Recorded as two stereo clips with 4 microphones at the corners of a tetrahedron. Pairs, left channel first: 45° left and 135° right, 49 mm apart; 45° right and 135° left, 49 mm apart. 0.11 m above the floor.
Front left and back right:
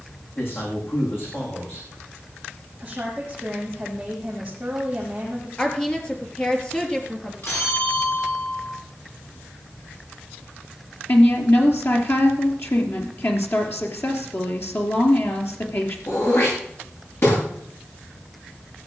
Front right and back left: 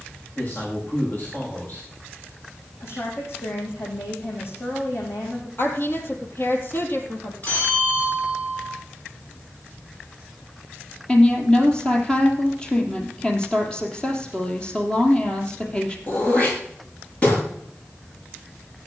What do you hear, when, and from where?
0.3 s a man speaking: 10° left, 8 m
2.8 s a woman speaking: 60° right, 5 m
5.6 s a woman speaking: 25° right, 3 m
7.4 s a bell: 10° left, 8.5 m
11.1 s a woman speaking: 25° left, 3 m
16.1 s throat clearing: 15° left, 8 m